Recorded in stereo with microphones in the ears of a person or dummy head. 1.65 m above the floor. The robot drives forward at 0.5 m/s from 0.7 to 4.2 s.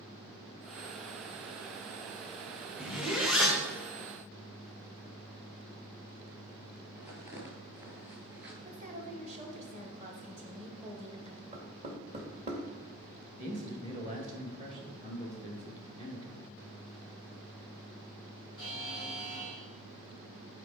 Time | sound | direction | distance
2.8 | a zipper | 5° right (ahead or behind) | 1.1 m
7.0 | footsteps | 15° right (ahead or behind) | 2 m
8.7 | a woman speaking | 40° right (ahead or behind) | 1.9 m
11.5 | knocking | 35° right (ahead or behind) | 1.8 m
13.4 | a man speaking | 40° right (ahead or behind) | 2.5 m
18.6 | a buzzer | 60° right (ahead or behind) | 3.5 m